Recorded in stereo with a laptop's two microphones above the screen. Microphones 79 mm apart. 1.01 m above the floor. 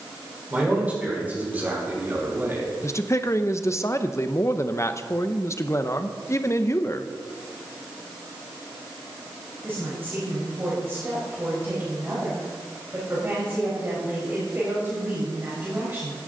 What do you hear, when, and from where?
0.5 s a man speaking: 15° right (ahead or behind), 4 m; by 2.7 s 30° right (ahead or behind), 2.5 m
2.8 s a man speaking: 35° left (ahead or behind), 0.6 m
9.6 s a woman speaking: 30° right (ahead or behind), 4.5 m